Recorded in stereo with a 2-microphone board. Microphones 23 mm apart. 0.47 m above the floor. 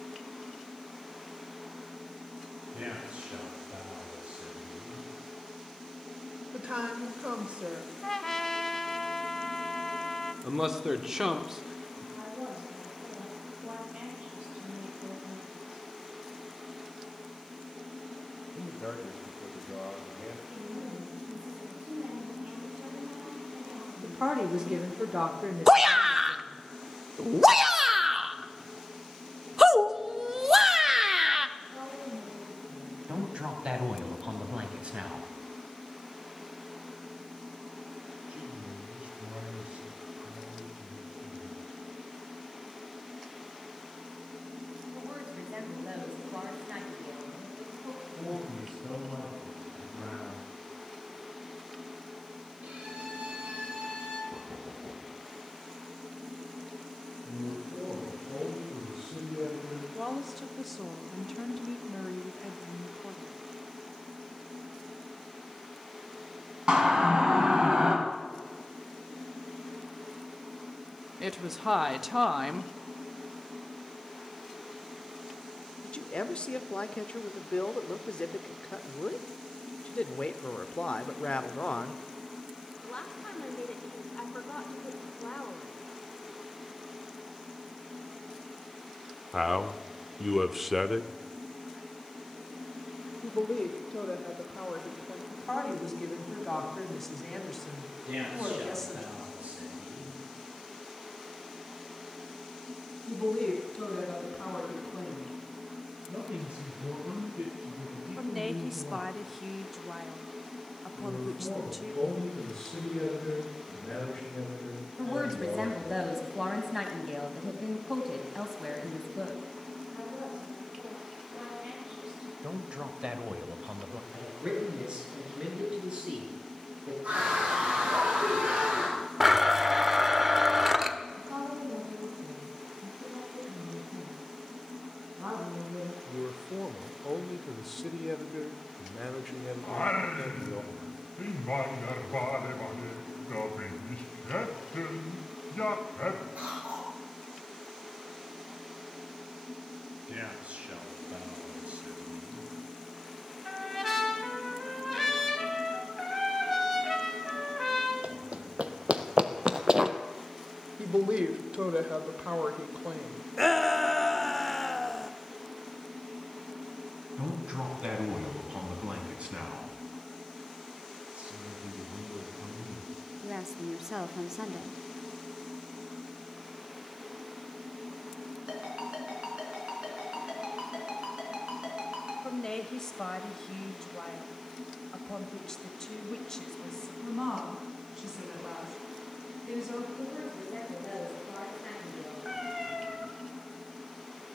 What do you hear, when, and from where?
2.7 s a man speaking: 70° right (ahead or behind), 3 m
6.5 s a woman speaking: 55° right (ahead or behind), 2 m
8.0 s a trumpet: 20° left (ahead or behind), 0.8 m
10.4 s a man speaking: 20° right (ahead or behind), 1.1 m
12.2 s a woman speaking: 45° right (ahead or behind), 9.5 m
18.6 s a man speaking: 15° left (ahead or behind), 1.6 m
20.5 s a woman speaking: 75° right (ahead or behind), 6.5 m
24.0 s a woman speaking: 35° right (ahead or behind), 1.6 m
25.7 s a shout: 20° right (ahead or behind), 0.7 m
31.6 s a woman speaking: 15° right (ahead or behind), 8.5 m
33.1 s a man speaking: 55° right (ahead or behind), 3 m
38.3 s a man speaking: 70° right (ahead or behind), 3.5 m
44.9 s a woman speaking: 55° right (ahead or behind), 3.5 m
48.1 s a man speaking: centre (ahead or behind), 5 m
52.6 s a violin: 80° right, 6.5 m
54.3 s knocking: 45° right (ahead or behind), 8 m
57.2 s a man speaking: 10° right (ahead or behind), 9 m
60.0 s a woman speaking: 5° right (ahead or behind), 1.0 m
66.7 s a siren: 40° right (ahead or behind), 4 m; by 68.0 s 45° right (ahead or behind), 2.5 m
71.2 s a woman speaking: 15° right (ahead or behind), 0.7 m
75.8 s a man speaking: 45° left (ahead or behind), 0.9 m
82.8 s a woman speaking: 40° left (ahead or behind), 1.6 m
89.3 s a man speaking: 10° right (ahead or behind), 0.9 m
93.2 s a woman speaking: 25° left (ahead or behind), 1.4 m
95.3 s a woman speaking: 10° left (ahead or behind), 3 m
98.1 s a man speaking: 75° right (ahead or behind), 8 m
103.1 s a woman speaking: 35° left (ahead or behind), 5.5 m
106.1 s a man speaking: 60° right (ahead or behind), 8.5 m
108.2 s a woman speaking: 10° right (ahead or behind), 0.8 m
111.0 s a man speaking: 15° left (ahead or behind), 7.5 m
115.0 s a woman speaking: 10° right (ahead or behind), 3.5 m
119.9 s a woman speaking: 45° right (ahead or behind), 9 m
122.4 s a man speaking: 50° right (ahead or behind), 1.6 m
124.1 s a man speaking: 40° right (ahead or behind), 6 m
127.0 s a scream: 80° right, 6 m
129.2 s a blender: 15° right (ahead or behind), 1.0 m
131.2 s a woman speaking: 75° right (ahead or behind), 5 m
136.1 s a man speaking: centre (ahead or behind), 1.0 m
139.6 s singing: 55° left (ahead or behind), 1.7 m
146.3 s a cough: 75° right (ahead or behind), 9 m
150.1 s a man speaking: 70° right (ahead or behind), 2.5 m
153.4 s a trumpet: 5° right (ahead or behind), 2.5 m
158.0 s running footsteps: 70° right (ahead or behind), 1.1 m; by 160.0 s 25° right (ahead or behind), 1.0 m
160.8 s a woman speaking: 55° right (ahead or behind), 1.6 m
163.4 s a shout: 5° left (ahead or behind), 1.1 m
167.2 s a man speaking: 60° right (ahead or behind), 3.5 m
171.1 s a man speaking: 65° right (ahead or behind), 3.5 m
173.2 s a woman speaking: 25° right (ahead or behind), 0.7 m
178.5 s a ringtone: 50° right (ahead or behind), 4.5 m
182.2 s a woman speaking: 25° left (ahead or behind), 1.9 m
187.0 s a woman speaking: 20° right (ahead or behind), 4.5 m
190.0 s a woman speaking: 30° left (ahead or behind), 9.5 m
192.2 s a cat meowing: 10° right (ahead or behind), 3 m